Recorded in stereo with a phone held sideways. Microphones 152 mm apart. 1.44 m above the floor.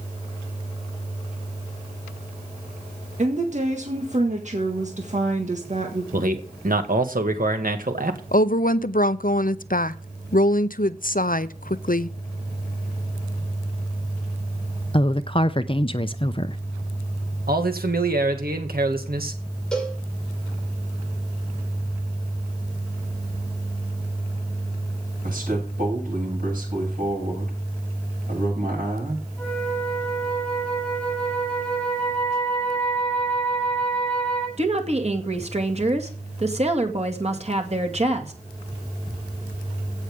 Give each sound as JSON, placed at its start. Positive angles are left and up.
{"t": 3.2, "sound": "a woman speaking", "side_deg": -50, "distance_m": 1.6}
{"t": 6.1, "sound": "a man speaking", "side_deg": -65, "distance_m": 1.7}
{"t": 8.3, "sound": "a woman speaking", "side_deg": 65, "distance_m": 0.6}
{"t": 14.9, "sound": "a woman speaking", "side_deg": 35, "distance_m": 0.5}
{"t": 17.5, "sound": "a man speaking", "side_deg": -80, "distance_m": 2.0}
{"t": 19.7, "sound": "a cowbell", "side_deg": 5, "distance_m": 5.5}
{"t": 25.2, "sound": "a man speaking", "side_deg": -65, "distance_m": 8.5}
{"t": 29.4, "sound": "a flute", "side_deg": 10, "distance_m": 9.0}
{"t": 34.6, "sound": "a woman speaking", "side_deg": -45, "distance_m": 2.0}